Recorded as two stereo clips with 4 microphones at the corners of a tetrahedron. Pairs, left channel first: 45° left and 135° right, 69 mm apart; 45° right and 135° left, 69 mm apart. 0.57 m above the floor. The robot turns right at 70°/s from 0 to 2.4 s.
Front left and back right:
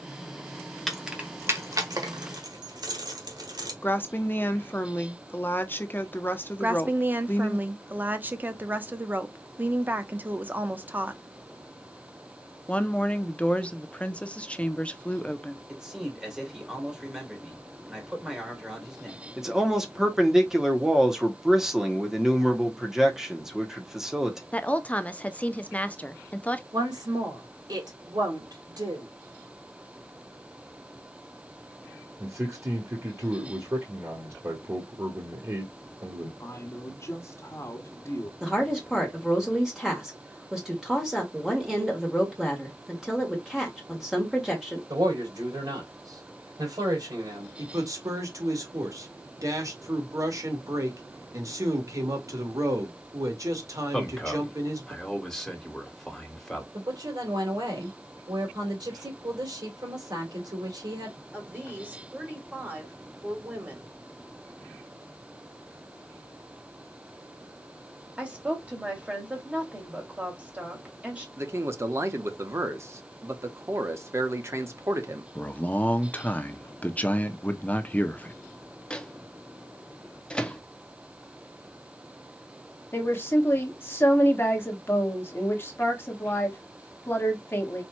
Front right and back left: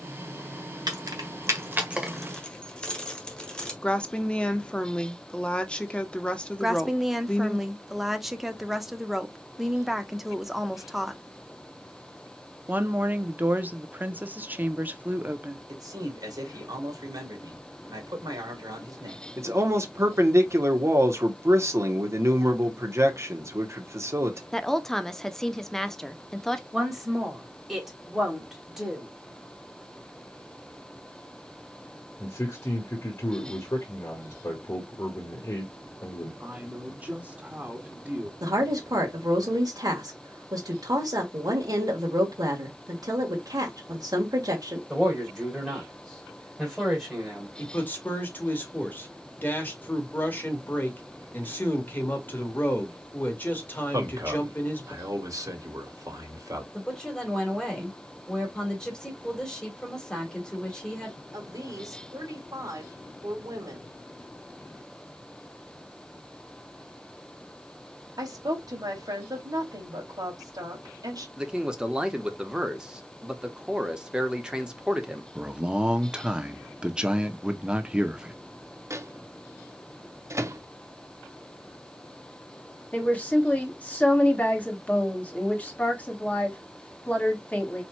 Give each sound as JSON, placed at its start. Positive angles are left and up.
{"t": 0.9, "sound": "keys jangling", "azimuth_deg": 130, "distance_m": 1.4}
{"t": 3.8, "sound": "a woman speaking", "azimuth_deg": 15, "distance_m": 0.8}
{"t": 6.6, "sound": "a woman speaking", "azimuth_deg": -145, "distance_m": 0.7}
{"t": 12.7, "sound": "a woman speaking", "azimuth_deg": 100, "distance_m": 0.6}
{"t": 15.7, "sound": "a man speaking", "azimuth_deg": 145, "distance_m": 2.5}
{"t": 19.4, "sound": "a man speaking", "azimuth_deg": 145, "distance_m": 1.0}
{"t": 24.5, "sound": "a woman speaking", "azimuth_deg": 25, "distance_m": 0.6}
{"t": 26.7, "sound": "a woman speaking", "azimuth_deg": -140, "distance_m": 2.5}
{"t": 32.2, "sound": "a man speaking", "azimuth_deg": -90, "distance_m": 1.7}
{"t": 36.4, "sound": "a man speaking", "azimuth_deg": 75, "distance_m": 1.8}
{"t": 38.4, "sound": "a woman speaking", "azimuth_deg": 140, "distance_m": 1.5}
{"t": 44.9, "sound": "a man speaking", "azimuth_deg": -140, "distance_m": 3.0}
{"t": 47.6, "sound": "a man speaking", "azimuth_deg": -105, "distance_m": 1.6}
{"t": 53.9, "sound": "a man speaking", "azimuth_deg": 130, "distance_m": 2.0}
{"t": 56.7, "sound": "a woman speaking", "azimuth_deg": -125, "distance_m": 3.0}
{"t": 61.3, "sound": "a woman speaking", "azimuth_deg": 165, "distance_m": 3.0}
{"t": 68.2, "sound": "a woman speaking", "azimuth_deg": 155, "distance_m": 2.5}
{"t": 71.4, "sound": "a man speaking", "azimuth_deg": -155, "distance_m": 1.0}
{"t": 75.3, "sound": "a man speaking", "azimuth_deg": 75, "distance_m": 0.6}
{"t": 78.9, "sound": "a microwave", "azimuth_deg": 115, "distance_m": 0.6}
{"t": 82.9, "sound": "a woman speaking", "azimuth_deg": 10, "distance_m": 1.4}